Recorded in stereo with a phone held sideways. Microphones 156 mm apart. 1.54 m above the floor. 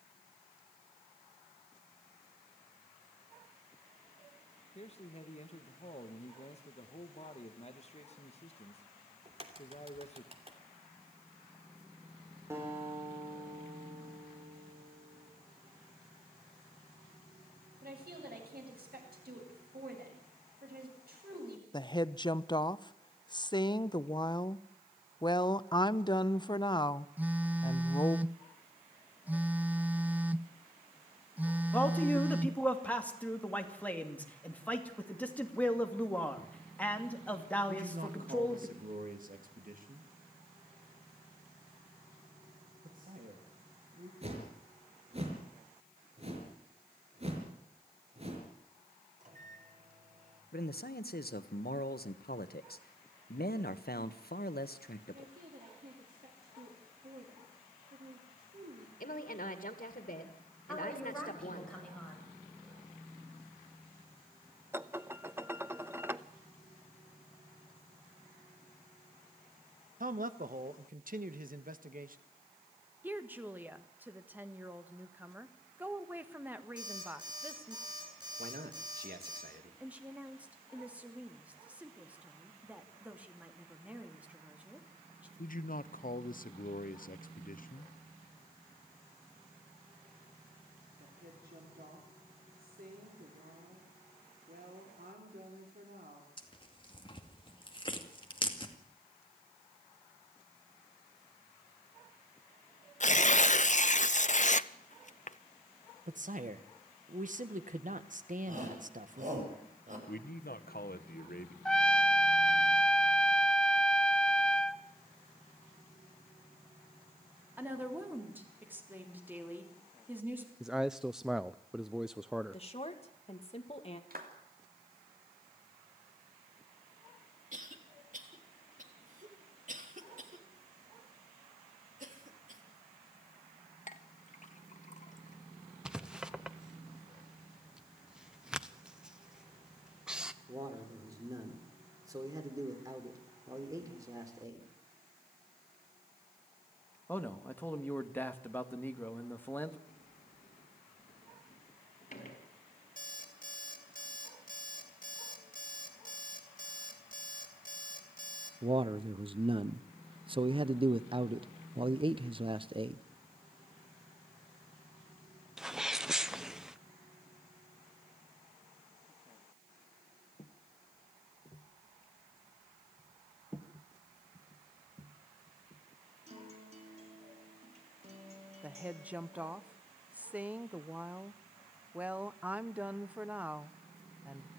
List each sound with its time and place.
4.8 s a man speaking: 45° left (ahead or behind), 1.6 m
9.2 s a crack: 40° right (ahead or behind), 3 m
12.5 s a guitar: 20° right (ahead or behind), 6 m
17.8 s a woman speaking: 80° right, 8 m
21.7 s a woman speaking: 30° left (ahead or behind), 0.8 m
27.2 s a phone buzzing: 10° right (ahead or behind), 0.5 m
31.7 s a man speaking: 10° left (ahead or behind), 3 m
37.7 s a man speaking: 60° right (ahead or behind), 2.5 m
42.8 s a man speaking: 60° right (ahead or behind), 3 m
44.2 s a whoosh: 40° right (ahead or behind), 5.5 m
49.2 s a microwave: 55° right (ahead or behind), 3.5 m
50.5 s a man speaking: 80° left, 1.3 m
55.1 s a woman speaking: 70° right (ahead or behind), 4 m
59.0 s a woman speaking: 70° left (ahead or behind), 2 m
60.7 s a woman speaking: 5° left (ahead or behind), 9 m
64.7 s dishes clattering: 15° right (ahead or behind), 0.9 m
70.0 s a man speaking: 65° right (ahead or behind), 1.3 m
73.0 s a woman speaking: 10° right (ahead or behind), 1.6 m
76.8 s an alarm clock: 30° right (ahead or behind), 9.5 m
78.4 s a man speaking: 75° right (ahead or behind), 2.5 m
79.8 s a woman speaking: 10° right (ahead or behind), 2.5 m
85.4 s a man speaking: 60° left (ahead or behind), 0.8 m
91.0 s a woman speaking: 75° right (ahead or behind), 4 m
96.4 s tearing paper: 30° left (ahead or behind), 2.5 m
103.0 s tearing paper: 50° left (ahead or behind), 0.7 m
106.1 s a man speaking: 55° right (ahead or behind), 1.6 m
108.5 s a shout: 55° right (ahead or behind), 8 m
110.1 s a man speaking: 75° left (ahead or behind), 1.3 m
111.7 s a trumpet: 5° left (ahead or behind), 0.8 m
117.6 s a woman speaking: 10° right (ahead or behind), 4 m
120.6 s a man speaking: 5° right (ahead or behind), 0.5 m
122.5 s a woman speaking: 40° left (ahead or behind), 2 m
124.1 s a clap: 70° right (ahead or behind), 3 m
127.5 s a cough: 55° right (ahead or behind), 3.5 m
133.9 s a clink: 55° left (ahead or behind), 1.4 m
135.8 s writing: 5° right (ahead or behind), 0.9 m
140.5 s a man speaking: 20° right (ahead or behind), 4 m
147.1 s a man speaking: 10° left (ahead or behind), 1.6 m
149.9 s a sliding door: 55° left (ahead or behind), 5.5 m
153.0 s an alarm clock: 60° left (ahead or behind), 3 m
158.6 s a man speaking: 35° right (ahead or behind), 0.7 m
165.6 s a sneeze: 5° right (ahead or behind), 0.9 m
170.4 s footsteps: 45° left (ahead or behind), 2 m; by 175.8 s 35° right (ahead or behind), 2.5 m
176.3 s a guitar: 45° right (ahead or behind), 3.5 m
178.6 s a woman speaking: 10° right (ahead or behind), 0.7 m